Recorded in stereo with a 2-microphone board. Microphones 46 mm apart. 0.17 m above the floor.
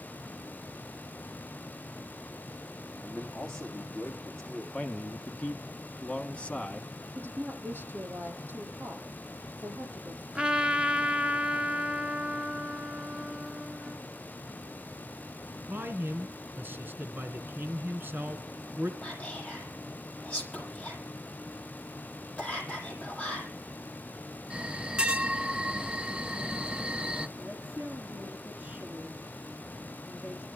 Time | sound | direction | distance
3.0 | a man speaking | 20° left (ahead or behind) | 9 m
4.7 | a man speaking | 30° left (ahead or behind) | 1.5 m
7.2 | a woman speaking | 55° right (ahead or behind) | 7.5 m
10.3 | a trumpet | 20° right (ahead or behind) | 1.0 m
15.7 | a man speaking | 50° right (ahead or behind) | 2.5 m
19.0 | whispering | 20° left (ahead or behind) | 7 m
24.5 | a bell | 20° right (ahead or behind) | 0.7 m
27.4 | a woman speaking | 30° right (ahead or behind) | 2 m